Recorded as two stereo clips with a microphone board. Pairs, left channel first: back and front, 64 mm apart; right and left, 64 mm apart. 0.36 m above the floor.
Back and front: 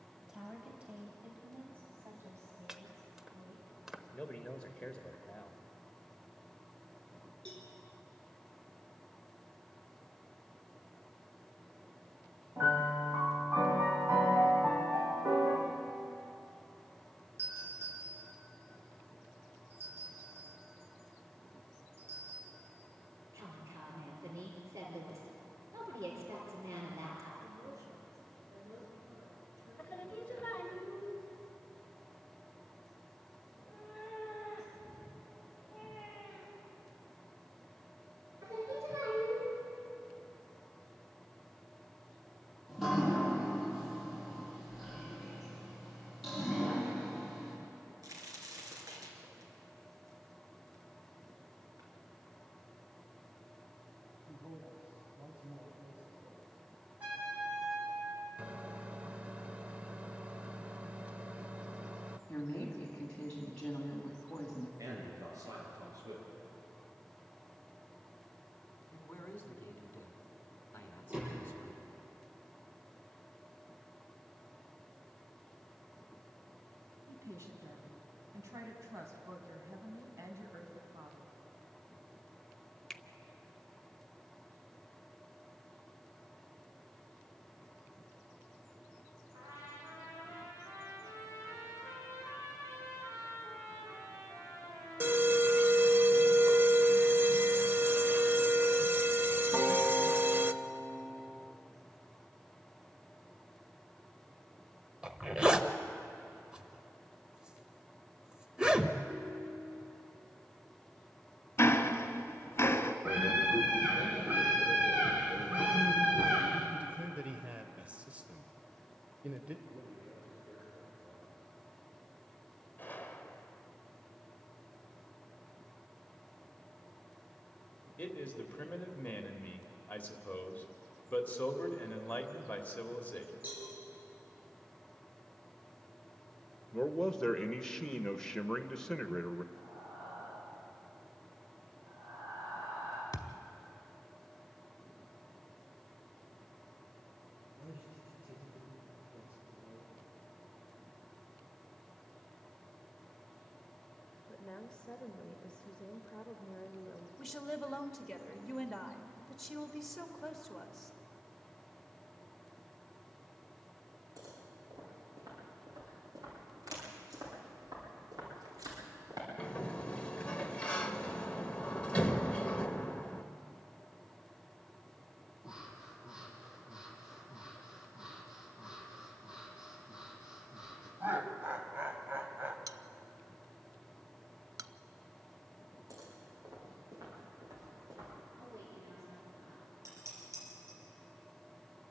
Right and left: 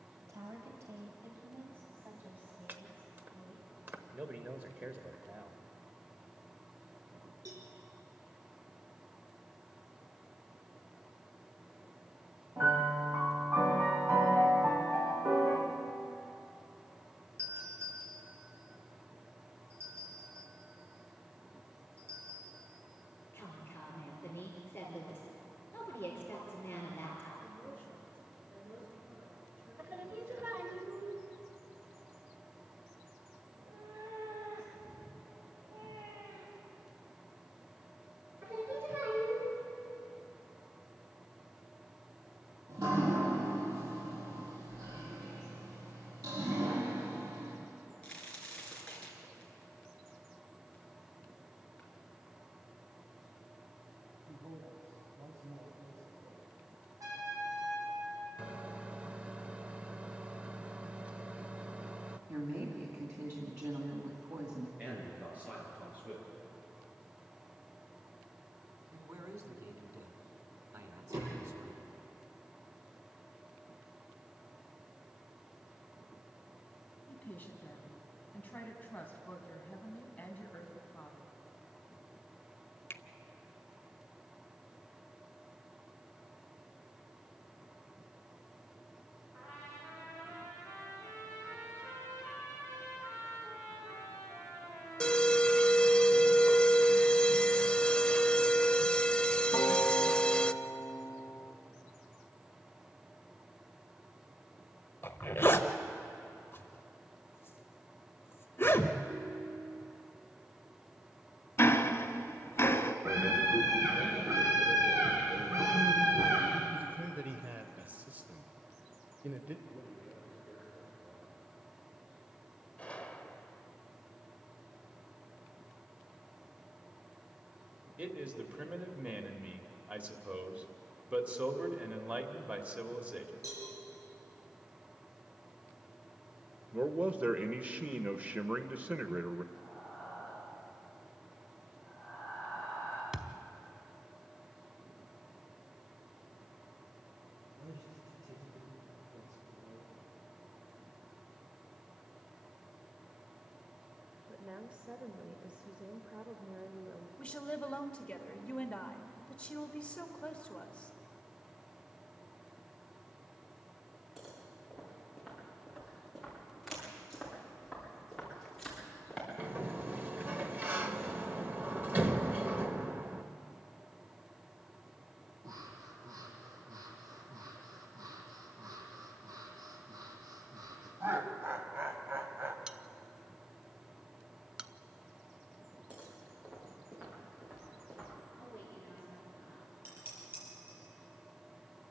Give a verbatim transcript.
Target date increments such as stage, week. Nobody knows or cares about it now. Come, come, Anthony, said Lewis. Nobody expects a man of that type. There may be a confusion, gentlemen, with poison. Andrew's not silent, Tom Swift. Where is Regina Day? I asked earnestly. Be patient, then, and try to trust both your heavenly and your earthly Father. You know, did It is the primitive man in me, I suppose, but sobered and enlightened by civilization. Nor was there any sheen of shimmering disintegrator. Now suddenly, as Suzanne prattled merrily of, "We shall live alone together, you and I, but she will be so close to us."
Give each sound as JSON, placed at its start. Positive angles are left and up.
{"t": 0.2, "sound": "a woman speaking", "azimuth_deg": 80, "distance_m": 1.6}
{"t": 2.7, "sound": "chopping", "azimuth_deg": 75, "distance_m": 1.1}
{"t": 4.1, "sound": "a man speaking", "azimuth_deg": 125, "distance_m": 1.0}
{"t": 7.5, "sound": "a cowbell", "azimuth_deg": 105, "distance_m": 4.0}
{"t": 12.6, "sound": "a piano", "azimuth_deg": 45, "distance_m": 5.5}
{"t": 17.4, "sound": "a doorbell", "azimuth_deg": 45, "distance_m": 5.5}
{"t": 23.3, "sound": "a woman speaking", "azimuth_deg": -25, "distance_m": 5.0}
{"t": 27.4, "sound": "a woman speaking", "azimuth_deg": 30, "distance_m": 7.0}
{"t": 29.8, "sound": "singing", "azimuth_deg": 120, "distance_m": 1.8}
{"t": 33.5, "sound": "a cat meowing", "azimuth_deg": 90, "distance_m": 8.0}
{"t": 38.4, "sound": "singing", "azimuth_deg": 35, "distance_m": 4.5}
{"t": 42.7, "sound": "dripping", "azimuth_deg": 90, "distance_m": 8.5}
{"t": 48.0, "sound": "a crack", "azimuth_deg": -15, "distance_m": 4.0}
{"t": 54.3, "sound": "a man speaking", "azimuth_deg": 60, "distance_m": 2.5}
{"t": 57.0, "sound": "a trumpet", "azimuth_deg": 65, "distance_m": 8.5}
{"t": 58.4, "sound": "a microwave", "azimuth_deg": 40, "distance_m": 0.7}
{"t": 62.3, "sound": "a woman speaking", "azimuth_deg": 110, "distance_m": 2.0}
{"t": 64.8, "sound": "a man speaking", "azimuth_deg": 25, "distance_m": 7.0}
{"t": 68.9, "sound": "a man speaking", "azimuth_deg": 120, "distance_m": 2.5}
{"t": 71.1, "sound": "a door slam", "azimuth_deg": 70, "distance_m": 8.0}
{"t": 77.1, "sound": "a woman speaking", "azimuth_deg": -25, "distance_m": 3.0}
{"t": 82.9, "sound": "a finger snap", "azimuth_deg": -100, "distance_m": 0.8}
{"t": 89.3, "sound": "a trumpet", "azimuth_deg": 25, "distance_m": 7.5}
{"t": 95.0, "sound": "an alarm", "azimuth_deg": -25, "distance_m": 0.6}
{"t": 99.5, "sound": "a guitar", "azimuth_deg": -60, "distance_m": 3.5}
{"t": 105.0, "sound": "a zipper", "azimuth_deg": -70, "distance_m": 1.0}
{"t": 109.1, "sound": "a ringtone", "azimuth_deg": 60, "distance_m": 3.0}
{"t": 111.6, "sound": "ticking", "azimuth_deg": -135, "distance_m": 1.1}
{"t": 113.0, "sound": "a scream", "azimuth_deg": 60, "distance_m": 3.0}
{"t": 116.7, "sound": "a man speaking", "azimuth_deg": 50, "distance_m": 1.0}
{"t": 119.7, "sound": "a man speaking", "azimuth_deg": 25, "distance_m": 8.0}
{"t": 122.8, "sound": "a gunshot", "azimuth_deg": -140, "distance_m": 1.4}
{"t": 128.0, "sound": "a man speaking", "azimuth_deg": 135, "distance_m": 1.7}
{"t": 133.4, "sound": "a cowbell", "azimuth_deg": 60, "distance_m": 8.0}
{"t": 136.7, "sound": "a man speaking", "azimuth_deg": 115, "distance_m": 0.9}
{"t": 139.5, "sound": "breathing", "azimuth_deg": 5, "distance_m": 7.5}
{"t": 143.1, "sound": "a thud", "azimuth_deg": 170, "distance_m": 0.9}
{"t": 147.6, "sound": "a man speaking", "azimuth_deg": 65, "distance_m": 7.5}
{"t": 154.3, "sound": "a woman speaking", "azimuth_deg": 130, "distance_m": 1.1}
{"t": 157.2, "sound": "a woman speaking", "azimuth_deg": -105, "distance_m": 1.4}
{"t": 164.2, "sound": "footsteps", "azimuth_deg": 5, "distance_m": 9.5}
{"t": 169.4, "sound": "a sliding door", "azimuth_deg": 125, "distance_m": 1.0}
{"t": 175.4, "sound": "breathing", "azimuth_deg": 75, "distance_m": 3.5}
{"t": 181.0, "sound": "laughter", "azimuth_deg": 50, "distance_m": 2.0}
{"t": 182.7, "sound": "a bell", "azimuth_deg": 15, "distance_m": 0.5}
{"t": 185.9, "sound": "footsteps", "azimuth_deg": 20, "distance_m": 7.5}
{"t": 188.4, "sound": "a woman speaking", "azimuth_deg": 30, "distance_m": 6.0}
{"t": 189.8, "sound": "dishes clattering", "azimuth_deg": 35, "distance_m": 6.5}